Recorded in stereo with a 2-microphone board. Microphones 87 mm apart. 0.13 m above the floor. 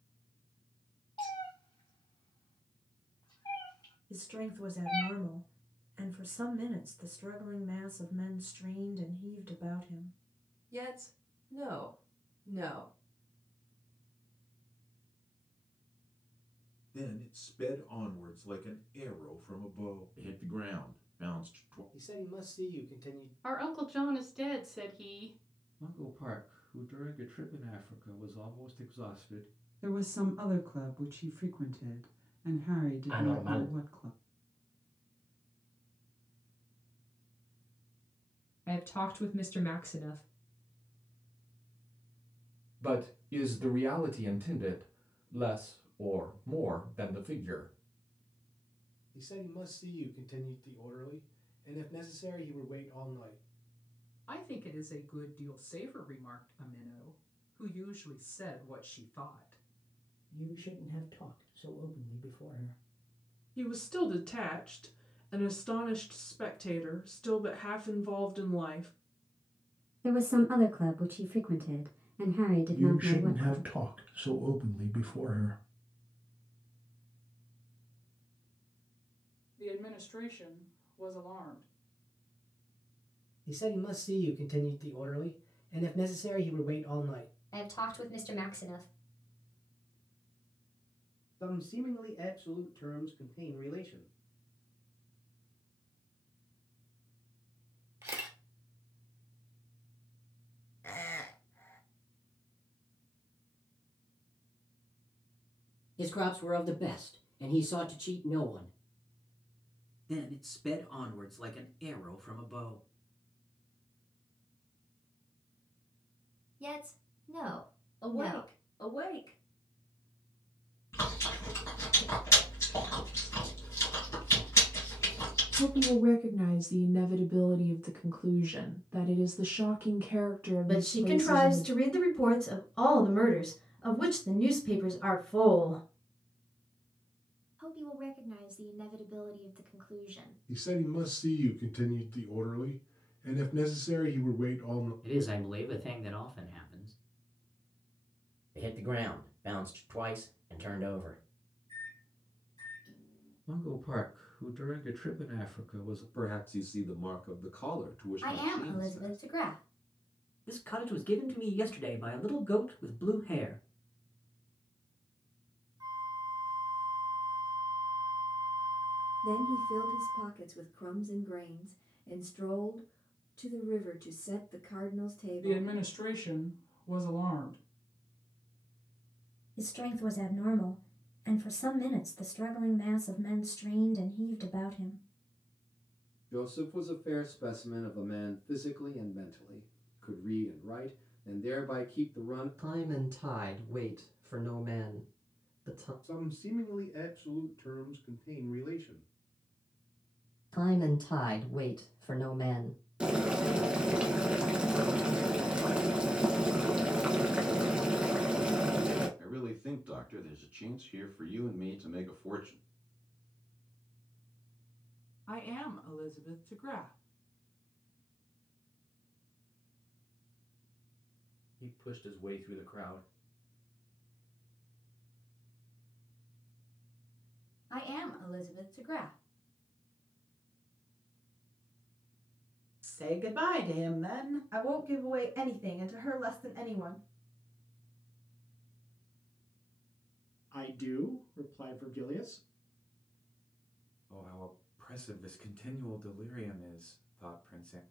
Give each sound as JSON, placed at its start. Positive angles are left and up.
{"t": 1.2, "sound": "a cat meowing", "side_deg": 85, "distance_m": 2.0}
{"t": 4.1, "sound": "a woman speaking", "side_deg": -25, "distance_m": 1.3}
{"t": 10.7, "sound": "a woman speaking", "side_deg": -35, "distance_m": 1.7}
{"t": 16.9, "sound": "a man speaking", "side_deg": 25, "distance_m": 1.4}
{"t": 20.2, "sound": "a man speaking", "side_deg": -20, "distance_m": 1.1}
{"t": 21.9, "sound": "a man speaking", "side_deg": 50, "distance_m": 2.0}
{"t": 23.4, "sound": "a woman speaking", "side_deg": -5, "distance_m": 1.4}
{"t": 25.8, "sound": "a man speaking", "side_deg": -15, "distance_m": 1.7}
{"t": 29.8, "sound": "a woman speaking", "side_deg": -30, "distance_m": 1.3}
{"t": 33.1, "sound": "a man speaking", "side_deg": -15, "distance_m": 1.5}
{"t": 38.7, "sound": "a woman speaking", "side_deg": 30, "distance_m": 2.0}
{"t": 42.8, "sound": "a man speaking", "side_deg": -30, "distance_m": 1.3}
{"t": 49.1, "sound": "a man speaking", "side_deg": 55, "distance_m": 2.0}
{"t": 54.3, "sound": "a woman speaking", "side_deg": 25, "distance_m": 1.7}
{"t": 60.3, "sound": "a man speaking", "side_deg": 55, "distance_m": 2.5}
{"t": 63.6, "sound": "a woman speaking", "side_deg": 10, "distance_m": 1.1}
{"t": 70.0, "sound": "a woman speaking", "side_deg": -25, "distance_m": 1.1}
{"t": 72.7, "sound": "a man speaking", "side_deg": -15, "distance_m": 1.4}
{"t": 79.6, "sound": "a woman speaking", "side_deg": 50, "distance_m": 2.0}
{"t": 83.5, "sound": "a man speaking", "side_deg": 40, "distance_m": 1.8}
{"t": 87.5, "sound": "a woman speaking", "side_deg": 50, "distance_m": 2.5}
{"t": 91.4, "sound": "a man speaking", "side_deg": 55, "distance_m": 2.0}
{"t": 98.0, "sound": "a camera shutter", "side_deg": -30, "distance_m": 1.2}
{"t": 100.8, "sound": "a squeak", "side_deg": 25, "distance_m": 0.5}
{"t": 106.0, "sound": "a man speaking", "side_deg": 55, "distance_m": 2.0}
{"t": 110.1, "sound": "a man speaking", "side_deg": 5, "distance_m": 1.1}
{"t": 116.6, "sound": "a woman speaking", "side_deg": -15, "distance_m": 1.2}
{"t": 118.0, "sound": "a woman speaking", "side_deg": 55, "distance_m": 2.0}
{"t": 120.9, "sound": "chewing", "side_deg": 35, "distance_m": 2.5}
{"t": 125.6, "sound": "a woman speaking", "side_deg": -25, "distance_m": 1.2}
{"t": 130.7, "sound": "a woman speaking", "side_deg": 10, "distance_m": 1.8}
{"t": 137.6, "sound": "a woman speaking", "side_deg": -15, "distance_m": 1.2}
{"t": 140.5, "sound": "a man speaking", "side_deg": 30, "distance_m": 1.7}
{"t": 145.0, "sound": "a man speaking", "side_deg": 0, "distance_m": 1.1}
{"t": 148.6, "sound": "a man speaking", "side_deg": -35, "distance_m": 1.6}
{"t": 151.7, "sound": "a microwave", "side_deg": 55, "distance_m": 2.5}
{"t": 153.5, "sound": "a man speaking", "side_deg": 5, "distance_m": 1.2}
{"t": 156.1, "sound": "a man speaking", "side_deg": 25, "distance_m": 1.6}
{"t": 158.2, "sound": "a woman speaking", "side_deg": 50, "distance_m": 2.5}
{"t": 160.5, "sound": "a man speaking", "side_deg": 25, "distance_m": 1.3}
{"t": 165.8, "sound": "a flute", "side_deg": -50, "distance_m": 0.5}
{"t": 169.2, "sound": "a woman speaking", "side_deg": 45, "distance_m": 1.5}
{"t": 175.4, "sound": "a woman speaking", "side_deg": 60, "distance_m": 2.5}
{"t": 179.6, "sound": "a woman speaking", "side_deg": 40, "distance_m": 1.8}
{"t": 186.3, "sound": "a man speaking", "side_deg": 30, "distance_m": 1.5}
{"t": 192.6, "sound": "a man speaking", "side_deg": -30, "distance_m": 1.9}
{"t": 196.0, "sound": "a man speaking", "side_deg": 45, "distance_m": 2.5}
{"t": 200.5, "sound": "a man speaking", "side_deg": 60, "distance_m": 2.5}
{"t": 203.0, "sound": "boiling", "side_deg": -10, "distance_m": 0.7}
{"t": 209.2, "sound": "a man speaking", "side_deg": -15, "distance_m": 1.7}
{"t": 215.3, "sound": "a woman speaking", "side_deg": 25, "distance_m": 1.2}
{"t": 221.6, "sound": "a man speaking", "side_deg": 55, "distance_m": 2.5}
{"t": 227.7, "sound": "a woman speaking", "side_deg": 55, "distance_m": 2.5}
{"t": 232.8, "sound": "a woman speaking", "side_deg": -25, "distance_m": 1.2}
{"t": 234.5, "sound": "a woman speaking", "side_deg": -30, "distance_m": 2.0}
{"t": 240.5, "sound": "a man speaking", "side_deg": 35, "distance_m": 1.2}
{"t": 244.1, "sound": "a man speaking", "side_deg": 15, "distance_m": 1.2}